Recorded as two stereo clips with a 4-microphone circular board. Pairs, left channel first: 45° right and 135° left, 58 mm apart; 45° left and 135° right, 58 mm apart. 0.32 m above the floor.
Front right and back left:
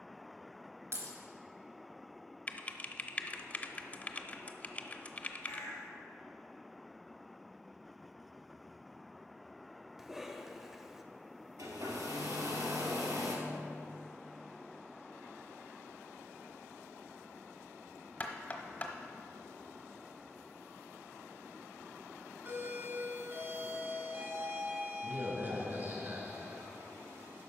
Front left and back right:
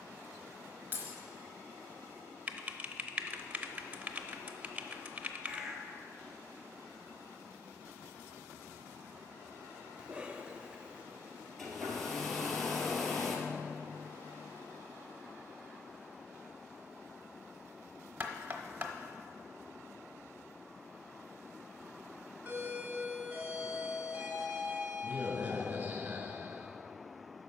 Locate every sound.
0.9 s breaking glass: 165° left, 2.5 m
2.5 s typing on a keyboard: 85° right, 0.6 m
5.4 s a bird: 40° right, 3 m
10.0 s a cough: 155° right, 0.9 m
11.6 s a hair dryer: 130° left, 1.9 m
18.2 s knocking: 90° right, 0.9 m
22.4 s a doorbell: 170° left, 2.0 m